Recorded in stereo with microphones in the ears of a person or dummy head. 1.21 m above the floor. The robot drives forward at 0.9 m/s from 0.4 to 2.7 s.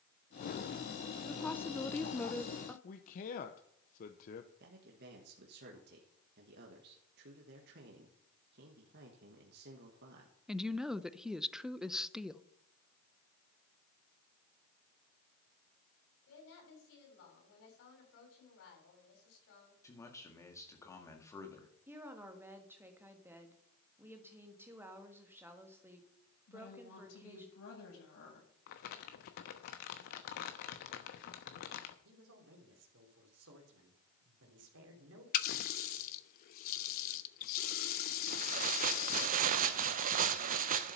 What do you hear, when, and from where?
1.2 s a woman speaking: 10° left (ahead or behind), 0.8 m; by 2.7 s 5° left (ahead or behind), 0.9 m
2.8 s a man speaking: 50° left (ahead or behind), 0.7 m
4.6 s a man speaking: 55° right (ahead or behind), 1.5 m
10.5 s a woman speaking: centre (ahead or behind), 0.6 m
16.3 s a woman speaking: 85° left, 6.5 m
19.8 s a man speaking: 15° left (ahead or behind), 1.9 m
21.9 s a woman speaking: 15° right (ahead or behind), 1.5 m
26.5 s a woman speaking: 85° left, 7 m
28.7 s crumpling: 50° left (ahead or behind), 0.9 m
32.0 s a man speaking: 85° right, 3 m
35.3 s a running tap: 55° left (ahead or behind), 0.7 m
38.3 s tearing paper: 50° right (ahead or behind), 0.5 m